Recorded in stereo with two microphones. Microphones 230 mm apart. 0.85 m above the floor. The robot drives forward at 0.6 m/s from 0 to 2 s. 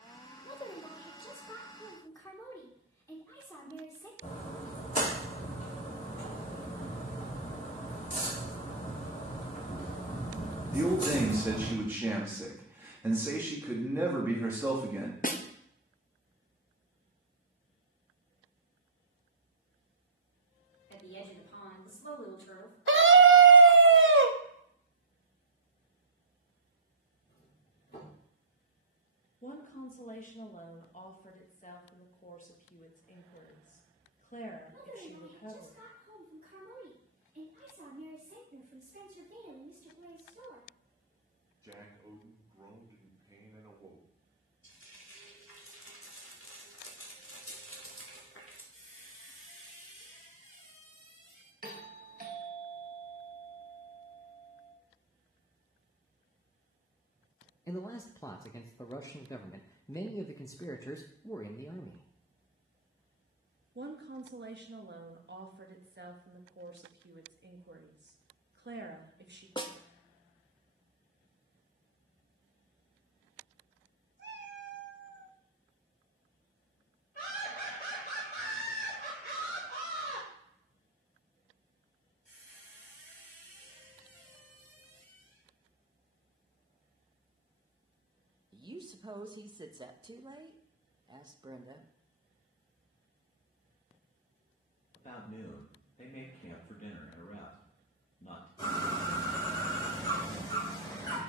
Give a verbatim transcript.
Mother and I had just got home from Carmody, and I saw Mary sick. The old dame said she would sham sick, and say she could never be herself again. At the edge of the pond, the slow little turtle One consolation alone offered itself in the course of Hewitt's inquiries. Clara, if she recovered. I just got home from Carmody, and I saw Mary Sankner from Spencer Vale in Mister Blair's store. Jack Odin groaned in pain and awoke. In the last plot against the Russian government, many of the conspirators were in the army. One consolation alone offered itself in the course of Hewitt's inquiries. Clara, if she could. You suppose he sits up too late? Asked Brenda. About noon, they made camp for dinner at a raft. Not.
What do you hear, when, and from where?
0.4 s a woman speaking: 25° left (ahead or behind), 0.9 m; by 4.1 s 10° left (ahead or behind), 1.7 m
4.2 s a splash: 35° left (ahead or behind), 2.5 m
10.7 s a man speaking: 10° right (ahead or behind), 1.4 m
15.2 s a snare drum: 40° left (ahead or behind), 0.7 m
20.9 s a woman speaking: 60° left (ahead or behind), 1.8 m
22.9 s a scream: 60° right (ahead or behind), 0.8 m
27.3 s a doorbell: 50° left (ahead or behind), 2 m
29.4 s a woman speaking: 35° left (ahead or behind), 1.1 m
34.7 s a woman speaking: 35° right (ahead or behind), 4 m
41.6 s a man speaking: 15° right (ahead or behind), 1.4 m
44.6 s frying: 75° left (ahead or behind), 1.5 m
48.7 s a squeak: 70° left (ahead or behind), 2 m
51.6 s a doorbell: 40° right (ahead or behind), 1.3 m
57.7 s a man speaking: 15° left (ahead or behind), 0.5 m
63.8 s a woman speaking: 55° right (ahead or behind), 1.0 m
69.6 s a snare drum: 20° left (ahead or behind), 0.6 m
74.2 s a cat meowing: 55° right (ahead or behind), 0.7 m
77.2 s laughter: 45° left (ahead or behind), 4 m
82.2 s a squeak: 10° right (ahead or behind), 3.5 m
88.5 s a woman speaking: 20° right (ahead or behind), 0.6 m
95.0 s a man speaking: 30° left (ahead or behind), 1.1 m
98.6 s a bird: 20° left (ahead or behind), 2.5 m